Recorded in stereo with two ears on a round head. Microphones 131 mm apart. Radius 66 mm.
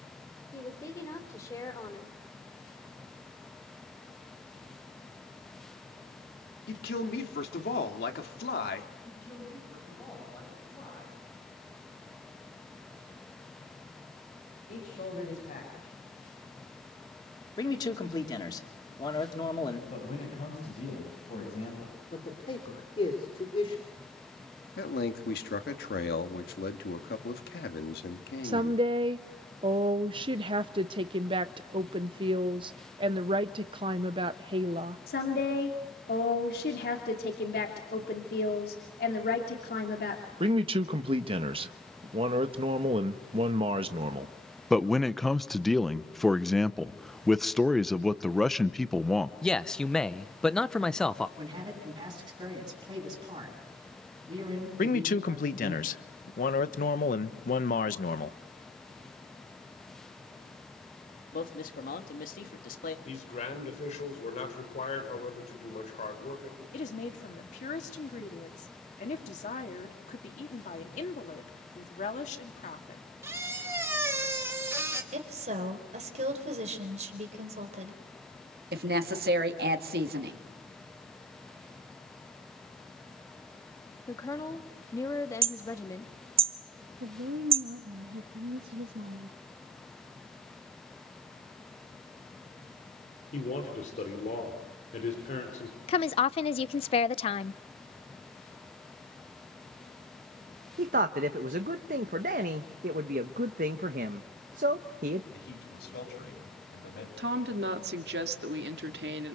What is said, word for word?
He was big enough to share honor. He'd kill me first of all, like a fly. Each shouldered his pack. Bring me two complete dinners. One Earth normal and... But when it comes to dealing, for example... But the paper is to issue. At length we struck a trail which led to a couple of cabins and came... Someday, oh, she'd have to take him back to open fields and the right to climb about Hala. Someday, oh, she'd have to take him back to open fields and the right to climb about... Bring me two complete dinners. One Earth normal and one Mars normal. But when it comes to dealing, for example, with stories of what the Russian people want... Yes, you may, but not for myself. When habit and past experience play this part... Bring me two complete dinners. One Earth normal and one Mars normal. Both Miss Gramont and Miss Seaford display... These grand officials were not required, however, to do much hard work. It is made from the purest ingredients, and if desired, could be eaten by an invalid with relish and profit. If so, a skilled physician should be consulted. If necessary, add seasoning. The colonel, nearer than his regiment. The very mountain who brings his name. He wanted to study law, and his parents... Come as often as you can spare the time. He thought that if it was a good thing for Danny, it would be a good thing for him. So he... Tom did not suggest that we entertain an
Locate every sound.
0.5 s a woman speaking: 20° left (ahead or behind), 3 m
6.7 s a man speaking: 80° left, 3 m
9.1 s a man speaking: 20° left (ahead or behind), 8 m
14.7 s a man speaking: 60° left (ahead or behind), 6.5 m
17.6 s a man speaking: 25° left (ahead or behind), 2.5 m
19.9 s a man speaking: 45° left (ahead or behind), 7 m
22.1 s a man speaking: 40° left (ahead or behind), 3 m
24.8 s a man speaking: 70° left (ahead or behind), 2 m
28.4 s a woman speaking: 35° right (ahead or behind), 0.7 m
35.1 s a woman speaking: 75° left (ahead or behind), 3 m
40.4 s a man speaking: 40° right (ahead or behind), 1.2 m
44.7 s a man speaking: centre (ahead or behind), 0.7 m
49.4 s a man speaking: 5° left (ahead or behind), 0.8 m
51.4 s a man speaking: 30° right (ahead or behind), 10 m
54.8 s a man speaking: 60° left (ahead or behind), 1.2 m
61.3 s a man speaking: 65° left (ahead or behind), 2.5 m
63.0 s a man speaking: 50° left (ahead or behind), 5.5 m
66.7 s a woman speaking: 50° left (ahead or behind), 2.5 m
73.2 s a squeak: 20° right (ahead or behind), 2.5 m
75.1 s a woman speaking: 50° right (ahead or behind), 4.5 m
78.7 s a woman speaking: 70° right (ahead or behind), 2.5 m
84.1 s a woman speaking: 20° left (ahead or behind), 1.7 m
85.4 s hammering: 40° right (ahead or behind), 0.9 m
87.0 s a woman speaking: 80° right, 1.8 m
93.3 s a man speaking: 55° left (ahead or behind), 4.5 m
95.9 s a woman speaking: 40° left (ahead or behind), 0.6 m
100.8 s a man speaking: 55° right (ahead or behind), 1.0 m
105.3 s a man speaking: 75° left (ahead or behind), 6.5 m
107.2 s a woman speaking: 85° right, 2.5 m